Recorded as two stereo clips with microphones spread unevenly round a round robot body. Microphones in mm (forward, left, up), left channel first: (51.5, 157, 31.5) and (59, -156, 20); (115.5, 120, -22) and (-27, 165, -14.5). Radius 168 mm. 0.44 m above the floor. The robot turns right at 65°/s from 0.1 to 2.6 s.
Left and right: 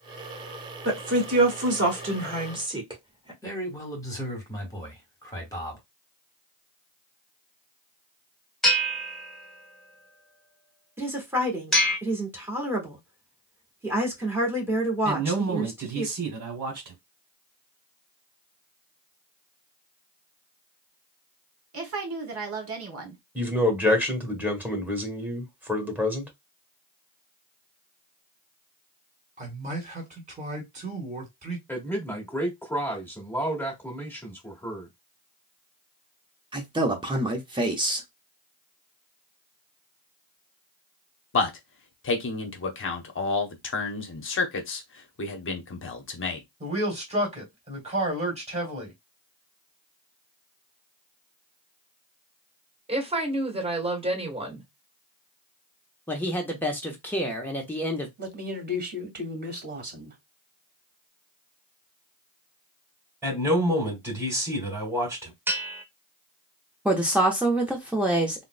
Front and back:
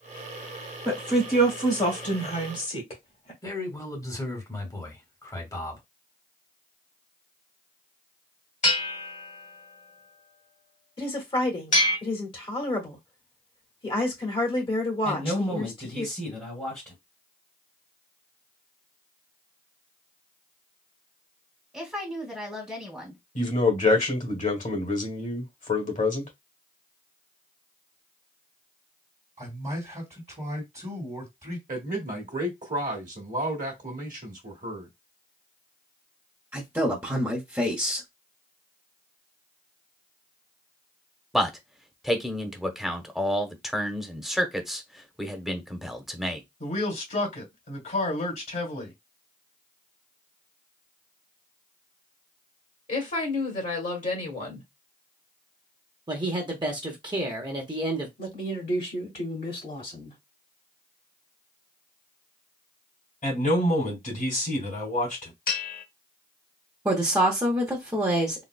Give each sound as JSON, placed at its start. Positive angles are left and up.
{"t": 0.8, "sound": "a woman speaking", "azimuth_deg": -130, "distance_m": 1.8}
{"t": 3.4, "sound": "a man speaking", "azimuth_deg": 15, "distance_m": 1.6}
{"t": 8.6, "sound": "a bell", "azimuth_deg": 0, "distance_m": 1.3}
{"t": 11.0, "sound": "a woman speaking", "azimuth_deg": -15, "distance_m": 1.5}
{"t": 15.1, "sound": "a man speaking", "azimuth_deg": -95, "distance_m": 1.1}
{"t": 21.7, "sound": "a woman speaking", "azimuth_deg": -110, "distance_m": 1.2}
{"t": 23.4, "sound": "a man speaking", "azimuth_deg": -5, "distance_m": 1.6}
{"t": 29.4, "sound": "a man speaking", "azimuth_deg": -150, "distance_m": 1.5}
{"t": 31.7, "sound": "a man speaking", "azimuth_deg": 175, "distance_m": 1.1}
{"t": 36.5, "sound": "a man speaking", "azimuth_deg": -130, "distance_m": 0.7}
{"t": 41.3, "sound": "a man speaking", "azimuth_deg": 70, "distance_m": 0.9}
{"t": 46.6, "sound": "a man speaking", "azimuth_deg": -25, "distance_m": 2.5}
{"t": 52.9, "sound": "a woman speaking", "azimuth_deg": -20, "distance_m": 2.0}
{"t": 56.1, "sound": "a man speaking", "azimuth_deg": 175, "distance_m": 0.8}
{"t": 58.2, "sound": "a man speaking", "azimuth_deg": -30, "distance_m": 2.0}
{"t": 63.2, "sound": "a man speaking", "azimuth_deg": -5, "distance_m": 2.5}
{"t": 65.5, "sound": "a bell", "azimuth_deg": -5, "distance_m": 0.6}
{"t": 66.8, "sound": "a woman speaking", "azimuth_deg": -160, "distance_m": 0.7}